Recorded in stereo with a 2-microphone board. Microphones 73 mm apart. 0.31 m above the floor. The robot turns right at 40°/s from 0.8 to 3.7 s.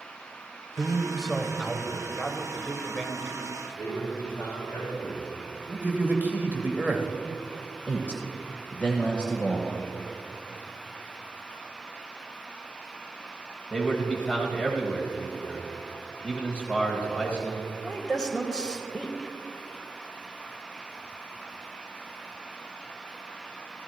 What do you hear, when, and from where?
0.8 s a man speaking: 15° right, 1.0 m; by 2.1 s 35° left, 1.0 m
2.2 s a man speaking: 20° left (ahead or behind), 0.9 m; by 3.5 s 15° left (ahead or behind), 0.9 m
3.8 s a man speaking: 45° left (ahead or behind), 4 m
5.7 s a man speaking: 25° right (ahead or behind), 1.0 m
7.9 s a man speaking: 20° left (ahead or behind), 1.3 m
13.7 s a man speaking: 15° left (ahead or behind), 1.6 m
17.8 s a woman speaking: 10° left (ahead or behind), 0.9 m